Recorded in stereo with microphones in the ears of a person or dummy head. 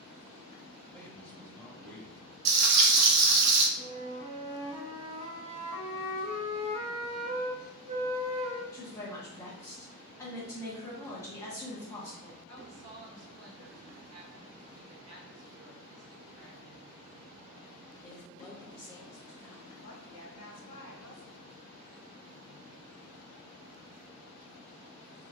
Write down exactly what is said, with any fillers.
She was very much vexed and meant to make her apology as soon as possible. How the solemn splendors of an African atmosphere of this. It is the boat of the saints which found her. Lucky I passed by.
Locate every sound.
0.9 s a man speaking: 5° left (ahead or behind), 0.7 m
2.5 s frying: 65° right (ahead or behind), 0.7 m
3.8 s a flute: 40° right (ahead or behind), 1.3 m
8.7 s a woman speaking: 15° left (ahead or behind), 0.8 m
12.5 s a woman speaking: 70° right (ahead or behind), 0.8 m
18.0 s a woman speaking: 15° left (ahead or behind), 0.7 m
19.8 s a woman speaking: 65° left (ahead or behind), 0.8 m